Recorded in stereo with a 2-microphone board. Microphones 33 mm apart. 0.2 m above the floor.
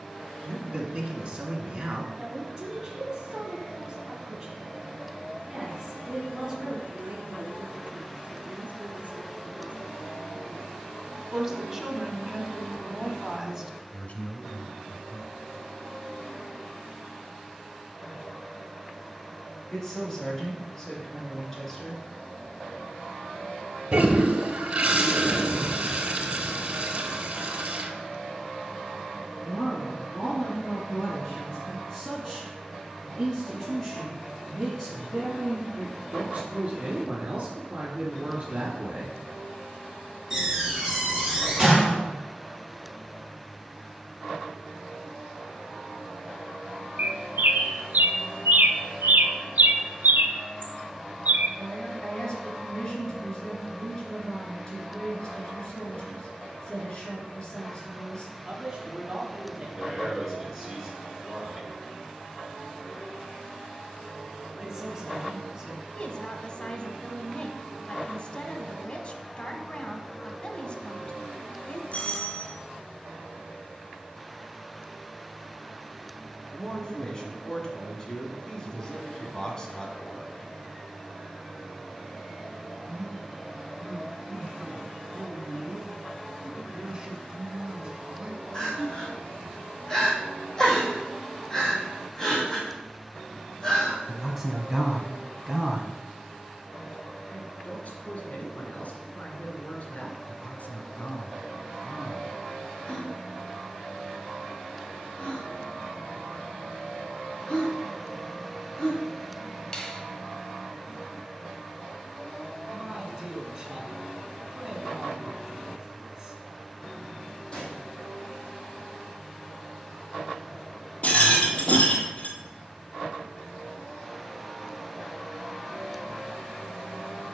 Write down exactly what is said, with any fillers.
I've been thinking of selling me out. Oh, did you sell your course at Coursera? Yes, and it was rewarding learning about the influence of technology. Forcing children can feel glorified. It's so, Sergeant, said Colonel Winchester. Wow, Waldorf Productions at such an institution makes very But don't suppose anyone else could find hidden works that way. Sire, I ask for permission to present the Legion of Honor to your greatest of your soldiers, said a sharp, precise voice. Published Rudolph Nuting. My arrow's been seasoned with morphine. It's so, Sergeant, said. He's about the size of Billy Mink, but instead of the rich, dark brown of Billy's coat, in For more information or to volunteer, please visit to vox dot org. No, no, no, no. Oh no. The airship three miles right above. The Nazi are gone. Gone. But don't suppose anyone else could find hidden works that The Nazi are gone. Gone. My dear child, where are your friends?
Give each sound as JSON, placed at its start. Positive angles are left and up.
{"t": 0.5, "sound": "a man speaking", "side_deg": -35, "distance_m": 1.6}
{"t": 2.2, "sound": "a woman speaking", "side_deg": -25, "distance_m": 1.3}
{"t": 5.5, "sound": "a woman speaking", "side_deg": -20, "distance_m": 2.5}
{"t": 6.9, "sound": "a woman speaking", "side_deg": -45, "distance_m": 1.7}
{"t": 11.2, "sound": "a woman speaking", "side_deg": -20, "distance_m": 1.0}
{"t": 13.9, "sound": "a man speaking", "side_deg": 40, "distance_m": 1.2}
{"t": 19.7, "sound": "a woman speaking", "side_deg": 10, "distance_m": 2.5}
{"t": 23.9, "sound": "a toilet flushing", "side_deg": -55, "distance_m": 1.0}
{"t": 29.4, "sound": "a woman speaking", "side_deg": 20, "distance_m": 2.5}
{"t": 31.7, "sound": "a man speaking", "side_deg": 0, "distance_m": 2.5}
{"t": 35.8, "sound": "a man speaking", "side_deg": -50, "distance_m": 2.0}
{"t": 40.3, "sound": "a door slam", "side_deg": -15, "distance_m": 3.5}
{"t": 47.0, "sound": "a bird", "side_deg": -70, "distance_m": 0.6}
{"t": 51.6, "sound": "a woman speaking", "side_deg": 25, "distance_m": 2.5}
{"t": 58.5, "sound": "a man speaking", "side_deg": -20, "distance_m": 1.2}
{"t": 59.8, "sound": "a man speaking", "side_deg": -10, "distance_m": 3.0}
{"t": 64.6, "sound": "a woman speaking", "side_deg": -20, "distance_m": 1.2}
{"t": 65.9, "sound": "a woman speaking", "side_deg": 30, "distance_m": 1.1}
{"t": 71.9, "sound": "a doorbell", "side_deg": 40, "distance_m": 1.9}
{"t": 76.5, "sound": "a man speaking", "side_deg": 20, "distance_m": 1.7}
{"t": 82.9, "sound": "a man speaking", "side_deg": -35, "distance_m": 1.7}
{"t": 88.5, "sound": "crying", "side_deg": 15, "distance_m": 2.5}
{"t": 94.1, "sound": "a man speaking", "side_deg": -10, "distance_m": 1.5}
{"t": 97.3, "sound": "a man speaking", "side_deg": 45, "distance_m": 2.0}
{"t": 100.3, "sound": "a man speaking", "side_deg": 50, "distance_m": 1.6}
{"t": 102.9, "sound": "a gasp", "side_deg": 25, "distance_m": 2.5}
{"t": 109.7, "sound": "a finger snap", "side_deg": 20, "distance_m": 1.1}
{"t": 112.7, "sound": "a man speaking", "side_deg": -30, "distance_m": 1.8}
{"t": 117.5, "sound": "a gunshot", "side_deg": 25, "distance_m": 3.0}
{"t": 121.0, "sound": "a rattle", "side_deg": 40, "distance_m": 1.4}